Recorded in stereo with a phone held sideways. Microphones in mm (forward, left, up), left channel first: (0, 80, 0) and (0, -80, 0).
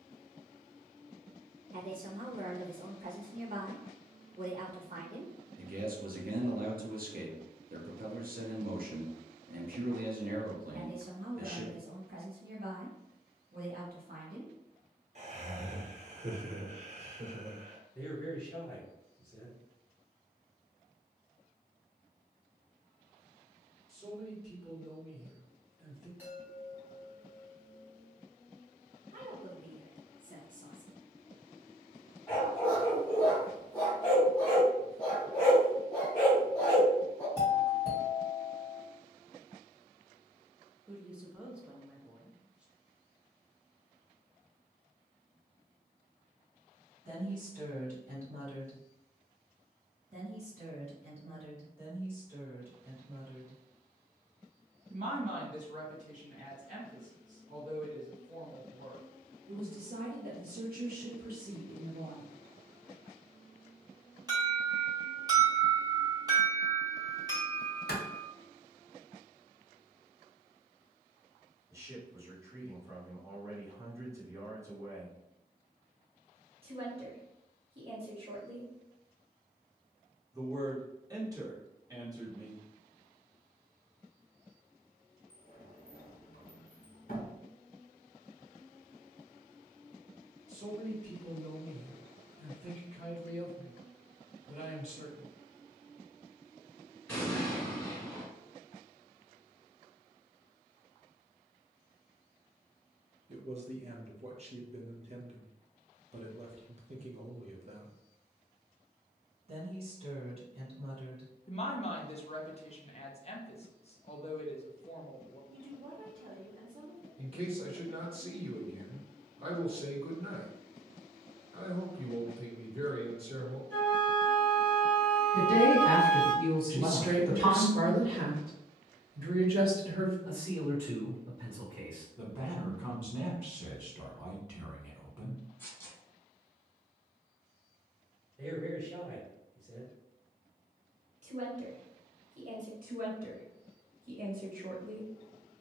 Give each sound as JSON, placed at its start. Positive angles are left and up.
{"t": 1.7, "sound": "a woman speaking", "side_deg": -60, "distance_m": 1.0}
{"t": 5.6, "sound": "a man speaking", "side_deg": -65, "distance_m": 0.6}
{"t": 10.7, "sound": "a woman speaking", "side_deg": -70, "distance_m": 1.1}
{"t": 15.2, "sound": "laughter", "side_deg": -45, "distance_m": 0.8}
{"t": 17.9, "sound": "a man speaking", "side_deg": 15, "distance_m": 1.4}
{"t": 23.9, "sound": "a man speaking", "side_deg": 0, "distance_m": 1.2}
{"t": 26.2, "sound": "a chime", "side_deg": -10, "distance_m": 1.7}
{"t": 29.1, "sound": "a woman speaking", "side_deg": -55, "distance_m": 0.9}
{"t": 32.3, "sound": "a dog barking", "side_deg": 10, "distance_m": 1.6}
{"t": 37.4, "sound": "a doorbell", "side_deg": -15, "distance_m": 1.5}
{"t": 40.9, "sound": "a woman speaking", "side_deg": -5, "distance_m": 0.7}
{"t": 47.0, "sound": "a woman speaking", "side_deg": -55, "distance_m": 1.4}
{"t": 50.1, "sound": "a woman speaking", "side_deg": -50, "distance_m": 1.6}
{"t": 51.8, "sound": "a woman speaking", "side_deg": -15, "distance_m": 1.3}
{"t": 54.9, "sound": "a woman speaking", "side_deg": -50, "distance_m": 1.7}
{"t": 59.5, "sound": "a woman speaking", "side_deg": -65, "distance_m": 0.6}
{"t": 64.3, "sound": "an alarm", "side_deg": -25, "distance_m": 1.7}
{"t": 67.9, "sound": "a clap", "side_deg": 90, "distance_m": 0.8}
{"t": 71.7, "sound": "a man speaking", "side_deg": -20, "distance_m": 1.2}
{"t": 76.6, "sound": "a woman speaking", "side_deg": -35, "distance_m": 1.1}
{"t": 80.3, "sound": "a man speaking", "side_deg": -25, "distance_m": 1.2}
{"t": 85.3, "sound": "a sliding door", "side_deg": 60, "distance_m": 0.9}
{"t": 90.5, "sound": "a man speaking", "side_deg": -45, "distance_m": 1.4}
{"t": 97.1, "sound": "an explosion", "side_deg": 10, "distance_m": 1.8}
{"t": 103.3, "sound": "a man speaking", "side_deg": -45, "distance_m": 0.7}
{"t": 109.5, "sound": "a woman speaking", "side_deg": -40, "distance_m": 1.6}
{"t": 111.5, "sound": "a woman speaking", "side_deg": 40, "distance_m": 0.6}
{"t": 115.5, "sound": "a woman speaking", "side_deg": -30, "distance_m": 0.6}
{"t": 117.2, "sound": "a man speaking", "side_deg": -40, "distance_m": 1.4}
{"t": 123.7, "sound": "a flute", "side_deg": 10, "distance_m": 1.7}
{"t": 125.3, "sound": "a woman speaking", "side_deg": -35, "distance_m": 1.5}
{"t": 126.7, "sound": "a woman speaking", "side_deg": -65, "distance_m": 0.9}
{"t": 130.2, "sound": "a man speaking", "side_deg": -40, "distance_m": 1.4}
{"t": 132.2, "sound": "a man speaking", "side_deg": -20, "distance_m": 1.0}
{"t": 135.6, "sound": "tearing paper", "side_deg": 15, "distance_m": 1.1}
{"t": 138.4, "sound": "a man speaking", "side_deg": 0, "distance_m": 1.4}
{"t": 141.2, "sound": "a woman speaking", "side_deg": -50, "distance_m": 0.9}
{"t": 142.8, "sound": "a woman speaking", "side_deg": -60, "distance_m": 1.1}